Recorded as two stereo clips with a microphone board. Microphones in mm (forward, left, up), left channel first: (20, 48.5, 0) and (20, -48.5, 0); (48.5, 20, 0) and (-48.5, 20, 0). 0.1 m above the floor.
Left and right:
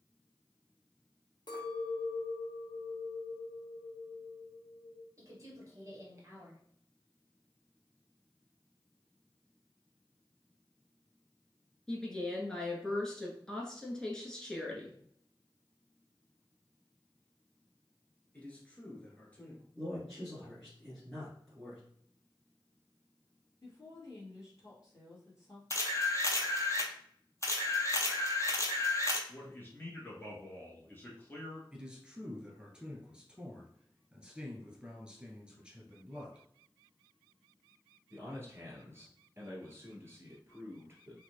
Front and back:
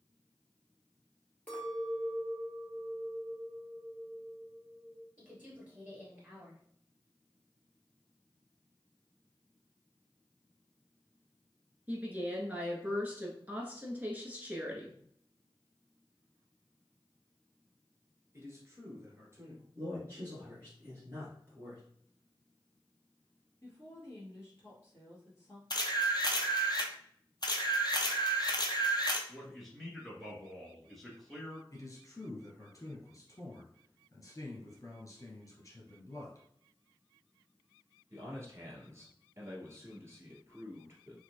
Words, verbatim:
You could duplicate it in an hour. He began by a burst of ostentatious charity. It is true that our tunic... Lord Chislehurst is not the worst. Before the English topsails had sunk... What is needed above all is a clear... It is true that our tunic was torn and stained with round stains which had been blood. The honest hands, and I was soon to see it proved, the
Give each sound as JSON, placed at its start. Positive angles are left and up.
{"t": 1.5, "sound": "a clink", "azimuth_deg": 75, "distance_m": 1.7}
{"t": 5.2, "sound": "a woman speaking", "azimuth_deg": -120, "distance_m": 1.9}
{"t": 11.9, "sound": "a woman speaking", "azimuth_deg": 160, "distance_m": 1.1}
{"t": 18.3, "sound": "a man speaking", "azimuth_deg": 155, "distance_m": 1.6}
{"t": 19.8, "sound": "a man speaking", "azimuth_deg": 180, "distance_m": 1.9}
{"t": 23.6, "sound": "a woman speaking", "azimuth_deg": 50, "distance_m": 2.0}
{"t": 25.7, "sound": "a camera shutter", "azimuth_deg": 35, "distance_m": 0.7}
{"t": 29.3, "sound": "a man speaking", "azimuth_deg": 80, "distance_m": 1.2}
{"t": 31.7, "sound": "a man speaking", "azimuth_deg": -15, "distance_m": 1.3}
{"t": 38.1, "sound": "a man speaking", "azimuth_deg": -135, "distance_m": 1.6}